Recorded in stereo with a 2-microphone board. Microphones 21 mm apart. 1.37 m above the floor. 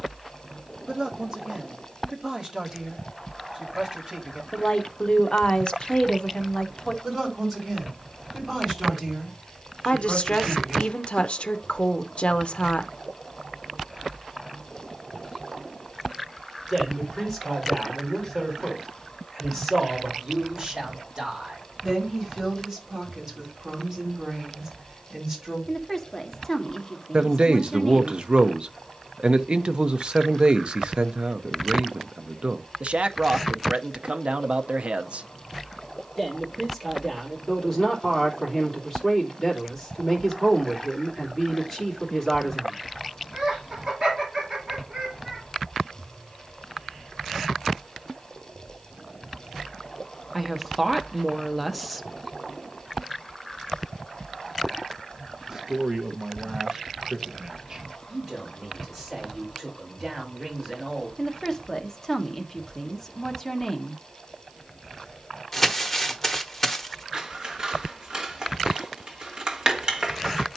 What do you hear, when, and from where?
0.9 s a man speaking: 20° right (ahead or behind), 2.5 m
4.5 s a woman speaking: 50° left (ahead or behind), 0.7 m
7.0 s a man speaking: 5° right (ahead or behind), 4.5 m
9.8 s a woman speaking: 65° left (ahead or behind), 0.5 m
16.7 s a man speaking: 5° left (ahead or behind), 4.5 m
20.2 s a man speaking: 45° right (ahead or behind), 3 m
21.8 s a woman speaking: 20° right (ahead or behind), 5 m
25.7 s a woman speaking: 20° left (ahead or behind), 1.3 m
27.1 s a man speaking: 55° right (ahead or behind), 0.7 m
32.8 s a man speaking: 75° right (ahead or behind), 0.6 m
36.2 s a man speaking: 10° left (ahead or behind), 2.5 m
37.5 s a man speaking: 10° left (ahead or behind), 3 m
43.3 s laughter: 25° right (ahead or behind), 4.5 m
50.3 s a woman speaking: centre (ahead or behind), 0.9 m
55.5 s a man speaking: 30° right (ahead or behind), 1.0 m
58.1 s a man speaking: 15° right (ahead or behind), 5.5 m
61.2 s a woman speaking: 20° left (ahead or behind), 1.2 m
65.5 s crumpling: 10° left (ahead or behind), 1.1 m
67.1 s scissors: 40° right (ahead or behind), 1.5 m